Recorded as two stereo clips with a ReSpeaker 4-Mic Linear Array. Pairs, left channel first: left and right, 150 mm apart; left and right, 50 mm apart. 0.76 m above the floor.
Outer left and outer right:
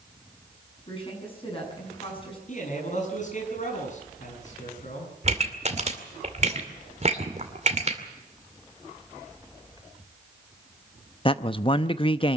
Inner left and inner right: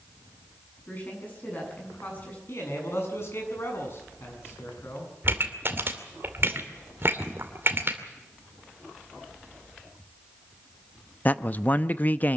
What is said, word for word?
Grushenka stood up and crossed her. He enabled us to escape the rebels, added Scarecrow. That was one degree gain.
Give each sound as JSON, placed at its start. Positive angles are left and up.
{"t": 0.9, "sound": "a woman speaking", "side_deg": 35, "distance_m": 8.0}
{"t": 2.5, "sound": "a man speaking", "side_deg": 55, "distance_m": 7.0}
{"t": 5.2, "sound": "a pop", "side_deg": -45, "distance_m": 2.5}
{"t": 11.2, "sound": "a man speaking", "side_deg": 35, "distance_m": 0.6}